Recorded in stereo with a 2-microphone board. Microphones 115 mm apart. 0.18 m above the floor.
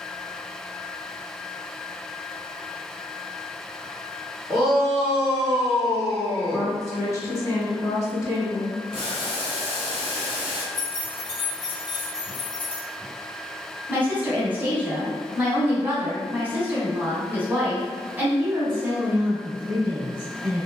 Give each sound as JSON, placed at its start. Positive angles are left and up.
{"t": 4.5, "sound": "a shout", "side_deg": 30, "distance_m": 2.0}
{"t": 6.5, "sound": "a woman speaking", "side_deg": 30, "distance_m": 1.1}
{"t": 8.9, "sound": "boiling", "side_deg": 20, "distance_m": 1.9}
{"t": 10.7, "sound": "keys jangling", "side_deg": 55, "distance_m": 1.7}
{"t": 13.9, "sound": "a woman speaking", "side_deg": -15, "distance_m": 1.1}
{"t": 18.4, "sound": "a woman speaking", "side_deg": -15, "distance_m": 1.1}